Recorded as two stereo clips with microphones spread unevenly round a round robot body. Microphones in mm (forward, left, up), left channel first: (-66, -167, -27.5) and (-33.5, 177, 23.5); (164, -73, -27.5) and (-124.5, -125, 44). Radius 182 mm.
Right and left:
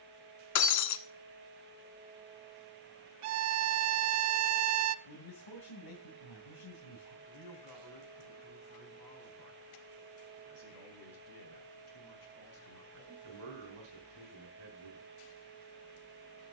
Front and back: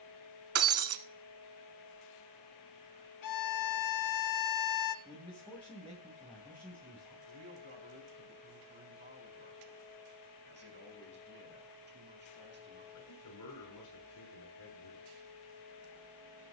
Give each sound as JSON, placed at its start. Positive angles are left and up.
{"t": 0.6, "sound": "breaking glass", "azimuth_deg": -135, "distance_m": 1.0}
{"t": 3.2, "sound": "a violin", "azimuth_deg": 50, "distance_m": 0.5}
{"t": 5.0, "sound": "a man speaking", "azimuth_deg": -70, "distance_m": 2.5}
{"t": 7.3, "sound": "a man speaking", "azimuth_deg": -110, "distance_m": 5.0}
{"t": 12.9, "sound": "a man speaking", "azimuth_deg": 30, "distance_m": 7.0}